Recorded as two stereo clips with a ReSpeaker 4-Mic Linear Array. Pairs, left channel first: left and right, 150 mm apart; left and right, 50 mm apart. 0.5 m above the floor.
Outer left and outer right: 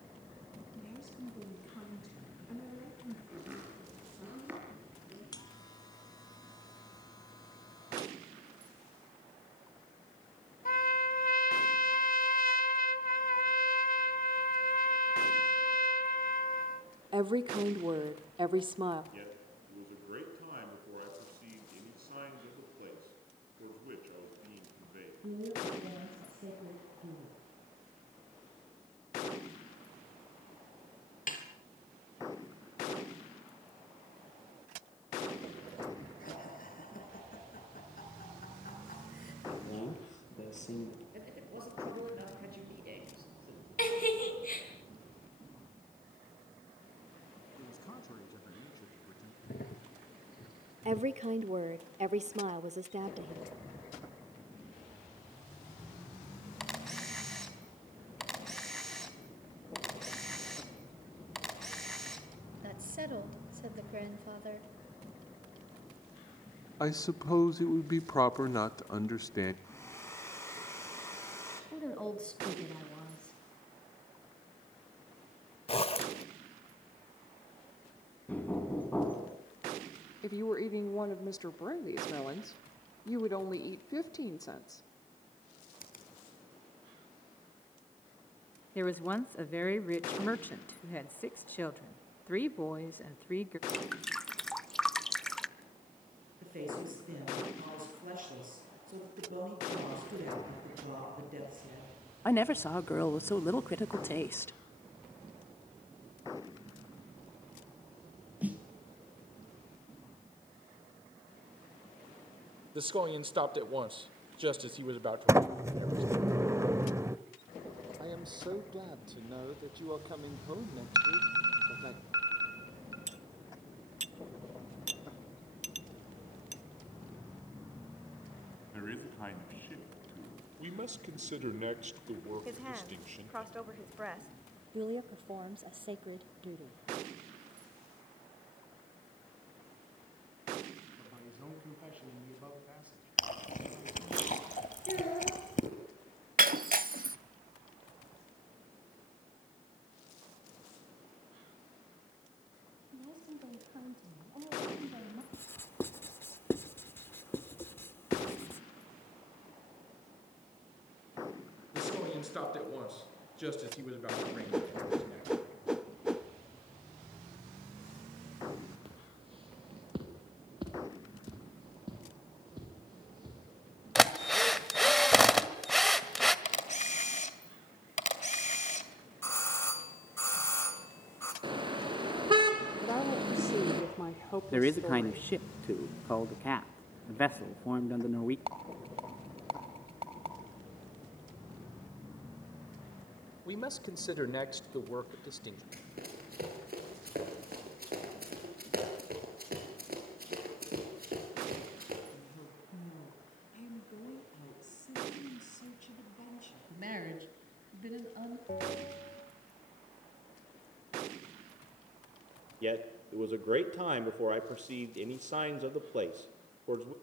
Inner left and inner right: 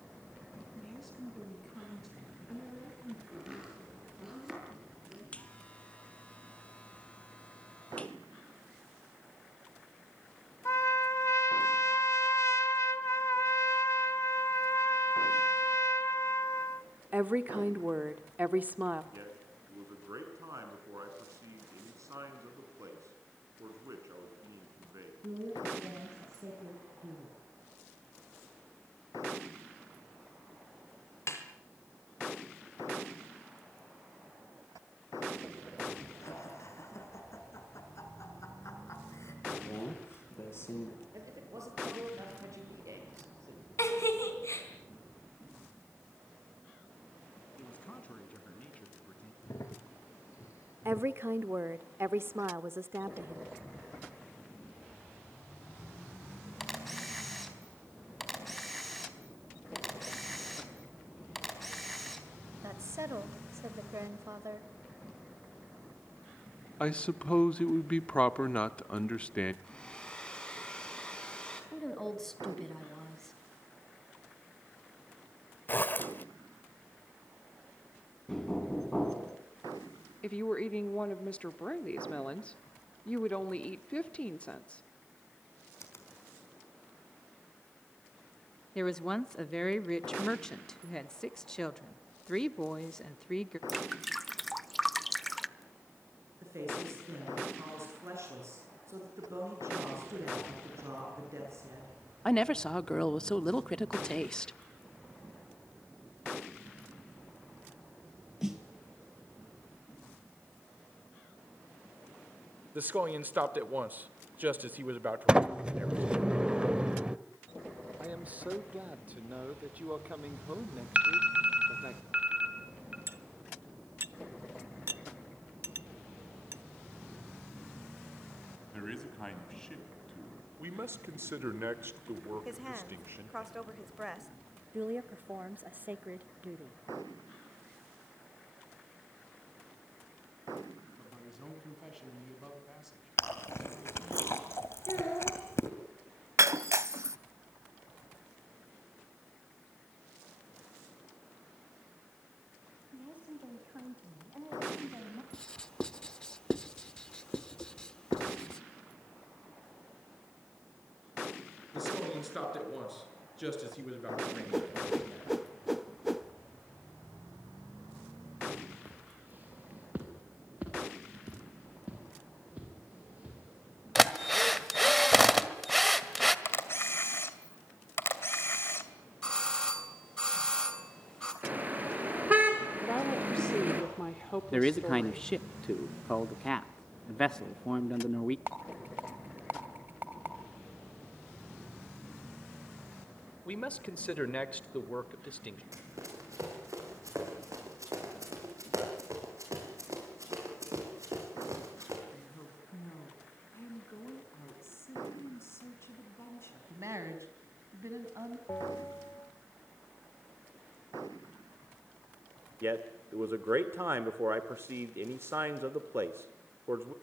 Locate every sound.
0.8 s a woman speaking: centre (ahead or behind), 6.5 m
3.3 s chopping: 10° right (ahead or behind), 10 m
5.3 s a buzzer: 25° left (ahead or behind), 1.7 m
10.7 s a trumpet: 65° left (ahead or behind), 1.2 m
17.1 s a woman speaking: 35° right (ahead or behind), 1.4 m
19.1 s a man speaking: 80° right, 6.5 m
25.2 s a woman speaking: 70° right (ahead or behind), 6.5 m
31.3 s a snare drum: 60° left (ahead or behind), 3 m
36.2 s laughter: 65° left (ahead or behind), 6 m
39.4 s a man speaking: 55° left (ahead or behind), 9 m
41.1 s a man speaking: 85° right, 9 m
43.8 s a giggle: 65° left (ahead or behind), 4.5 m
47.6 s a man speaking: 25° left (ahead or behind), 5 m
49.4 s a crack: 80° left, 2.0 m
50.9 s a woman speaking: 50° right (ahead or behind), 0.9 m
56.6 s a camera shutter: 5° left (ahead or behind), 4.5 m
62.6 s a woman speaking: 65° right (ahead or behind), 2 m
66.8 s a man speaking: 25° left (ahead or behind), 0.7 m
69.6 s a hair dryer: 15° left (ahead or behind), 5 m
71.7 s a woman speaking: 5° left (ahead or behind), 4 m
75.7 s a zipper: 40° left (ahead or behind), 1.0 m
78.3 s knocking: 10° left (ahead or behind), 3 m
80.2 s a woman speaking: 25° left (ahead or behind), 1.1 m
85.8 s a finger snap: 65° left (ahead or behind), 4.5 m
88.8 s a woman speaking: 10° left (ahead or behind), 0.8 m
93.7 s dripping: 5° left (ahead or behind), 0.8 m
96.4 s a man speaking: 65° right (ahead or behind), 9.5 m
102.2 s a woman speaking: 15° left (ahead or behind), 0.7 m
108.4 s a snare drum: 10° right (ahead or behind), 3 m
112.8 s a man speaking: 35° right (ahead or behind), 1.3 m
115.3 s a sliding door: 20° right (ahead or behind), 0.8 m
118.0 s a man speaking: 30° right (ahead or behind), 1.0 m
121.0 s an alarm: 25° right (ahead or behind), 4.5 m
123.1 s cutlery clinking: 50° right (ahead or behind), 0.7 m
128.7 s a man speaking: 10° left (ahead or behind), 4.5 m
130.6 s a man speaking: 50° right (ahead or behind), 1.9 m
132.4 s a woman speaking: 5° right (ahead or behind), 1.7 m
134.7 s a woman speaking: 35° right (ahead or behind), 0.9 m
141.0 s a man speaking: 10° right (ahead or behind), 5 m
143.2 s chewing: 55° left (ahead or behind), 2.5 m
144.9 s a child speaking: 70° left (ahead or behind), 6.5 m
146.4 s breaking glass: 70° right (ahead or behind), 0.8 m
152.9 s a woman speaking: 30° right (ahead or behind), 4 m
155.3 s writing: 15° left (ahead or behind), 0.5 m
161.7 s a man speaking: 5° right (ahead or behind), 8.5 m
164.5 s a whoosh: 5° right (ahead or behind), 0.5 m
168.8 s footsteps: 40° right (ahead or behind), 4 m; by 173.8 s 25° right (ahead or behind), 10.5 m
173.9 s a drill: centre (ahead or behind), 1.6 m
176.4 s a camera shutter: 50° left (ahead or behind), 2.5 m
179.2 s a doorbell: 15° left (ahead or behind), 3 m
181.4 s a car horn: 30° right (ahead or behind), 4 m
182.8 s a woman speaking: 15° left (ahead or behind), 1.2 m
184.5 s a man speaking: 15° left (ahead or behind), 0.7 m
188.5 s a rattle: 40° right (ahead or behind), 3 m
193.4 s a man speaking: 25° left (ahead or behind), 1.8 m
195.7 s running footsteps: 85° right, 8.5 m; by 202.0 s 75° right (ahead or behind), 7 m
202.1 s a woman speaking: 55° left (ahead or behind), 5.5 m
206.7 s a woman speaking: 65° right (ahead or behind), 4 m
208.5 s a bell: 65° left (ahead or behind), 1.0 m
212.6 s a man speaking: 55° right (ahead or behind), 1.4 m